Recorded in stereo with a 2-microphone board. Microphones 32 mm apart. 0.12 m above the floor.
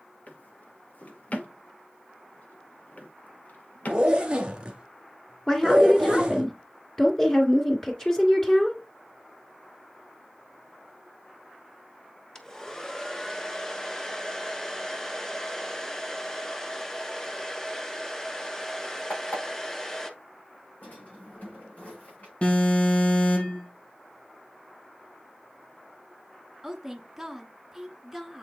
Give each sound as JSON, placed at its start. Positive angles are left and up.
{"t": 0.3, "sound": "a drawer", "side_deg": 60, "distance_m": 1.4}
{"t": 3.9, "sound": "a zipper", "side_deg": -35, "distance_m": 1.2}
{"t": 5.5, "sound": "a woman speaking", "side_deg": 20, "distance_m": 1.6}
{"t": 12.3, "sound": "a hair dryer", "side_deg": 20, "distance_m": 1.0}
{"t": 19.1, "sound": "an alarm clock", "side_deg": 50, "distance_m": 6.0}
{"t": 20.8, "sound": "a drawer", "side_deg": 55, "distance_m": 5.5}
{"t": 22.4, "sound": "an alarm", "side_deg": 35, "distance_m": 2.5}
{"t": 26.6, "sound": "a woman speaking", "side_deg": -10, "distance_m": 1.2}